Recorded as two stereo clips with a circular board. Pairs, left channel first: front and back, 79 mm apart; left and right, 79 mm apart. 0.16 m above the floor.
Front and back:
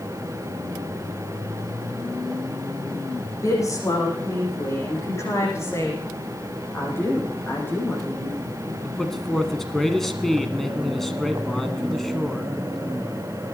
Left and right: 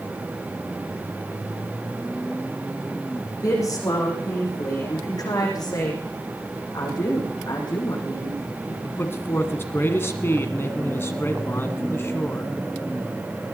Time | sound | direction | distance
3.4 | a woman speaking | 45° left | 7.5 m
8.8 | a man speaking | 80° left | 1.1 m